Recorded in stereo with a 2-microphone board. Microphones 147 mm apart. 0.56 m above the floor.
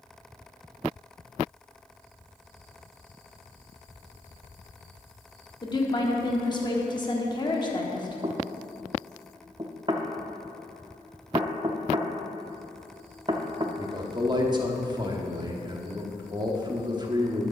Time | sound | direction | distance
5.6 | a woman speaking | 30° left (ahead or behind) | 1.2 m
8.2 | knocking | 35° right (ahead or behind) | 0.7 m
13.8 | a man speaking | 30° right (ahead or behind) | 0.9 m